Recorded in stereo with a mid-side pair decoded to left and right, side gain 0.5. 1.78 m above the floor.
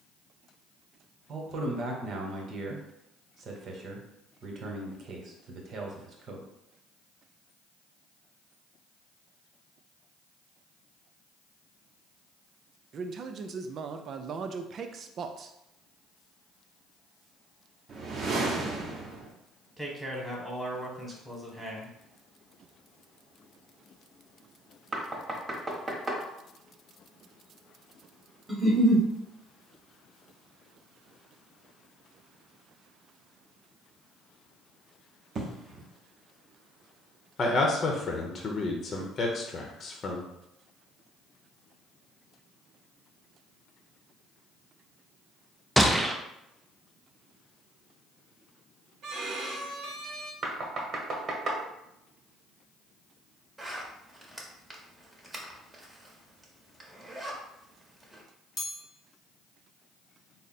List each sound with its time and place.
1.3 s a man speaking: 50° right, 1.2 m
12.9 s a man speaking: 50° right, 0.5 m
17.9 s a whoosh: 45° right, 0.9 m
19.8 s a man speaking: 5° right, 1.4 m
24.9 s knocking: 30° right, 1.2 m
28.5 s a giggle: straight ahead, 1.3 m
35.4 s an explosion: 45° right, 0.8 m
37.4 s a man speaking: 40° left, 0.8 m
45.8 s a gunshot: 5° right, 0.6 m
49.0 s a violin: 65° right, 1.1 m
50.4 s knocking: 50° right, 1.2 m
53.6 s a zipper: 15° right, 1.1 m
58.6 s a chime: 10° left, 1.0 m